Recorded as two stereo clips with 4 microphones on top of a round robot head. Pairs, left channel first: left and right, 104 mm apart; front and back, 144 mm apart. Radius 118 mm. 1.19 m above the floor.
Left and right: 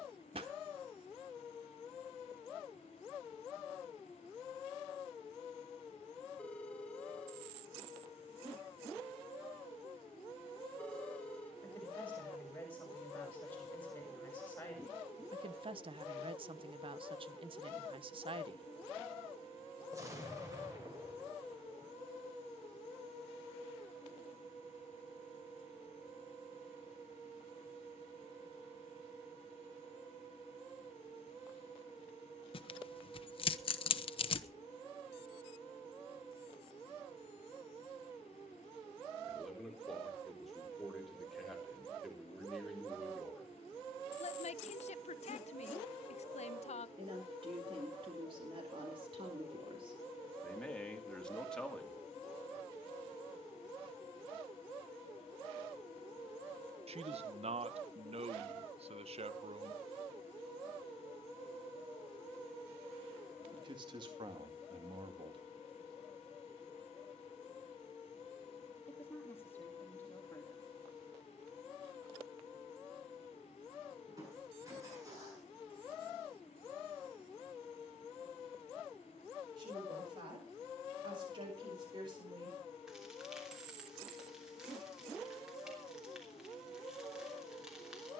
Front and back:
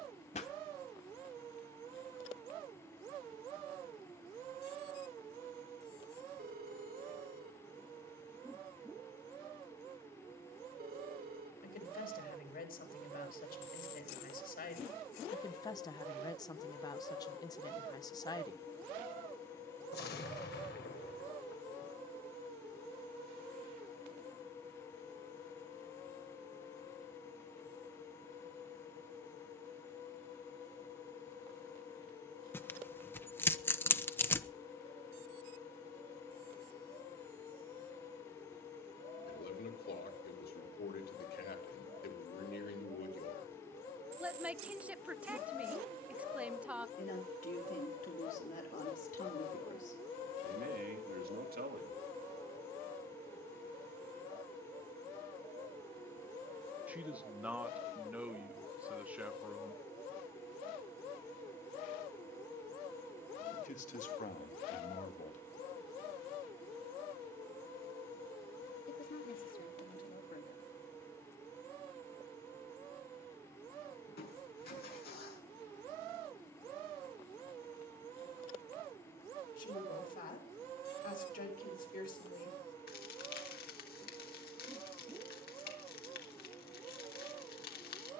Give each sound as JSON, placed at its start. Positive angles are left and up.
{"t": 0.3, "sound": "a pop", "azimuth_deg": -45, "distance_m": 0.9}
{"t": 6.4, "sound": "a phone ringing", "azimuth_deg": 165, "distance_m": 2.0}
{"t": 11.6, "sound": "a woman speaking", "azimuth_deg": 10, "distance_m": 5.5}
{"t": 15.3, "sound": "a woman speaking", "azimuth_deg": -65, "distance_m": 1.0}
{"t": 19.9, "sound": "an explosion", "azimuth_deg": -20, "distance_m": 2.5}
{"t": 32.5, "sound": "tearing paper", "azimuth_deg": 75, "distance_m": 1.1}
{"t": 39.2, "sound": "a man speaking", "azimuth_deg": 0, "distance_m": 4.0}
{"t": 44.2, "sound": "a woman speaking", "azimuth_deg": 100, "distance_m": 0.8}
{"t": 47.0, "sound": "a woman speaking", "azimuth_deg": -40, "distance_m": 3.0}
{"t": 50.4, "sound": "a man speaking", "azimuth_deg": 170, "distance_m": 3.0}
{"t": 56.9, "sound": "a man speaking", "azimuth_deg": -100, "distance_m": 1.4}
{"t": 63.5, "sound": "a man speaking", "azimuth_deg": -40, "distance_m": 2.0}
{"t": 68.9, "sound": "a woman speaking", "azimuth_deg": 15, "distance_m": 3.0}
{"t": 74.1, "sound": "crushing", "azimuth_deg": -20, "distance_m": 7.0}
{"t": 79.6, "sound": "a woman speaking", "azimuth_deg": -35, "distance_m": 6.5}
{"t": 82.9, "sound": "a crack", "azimuth_deg": -5, "distance_m": 3.0}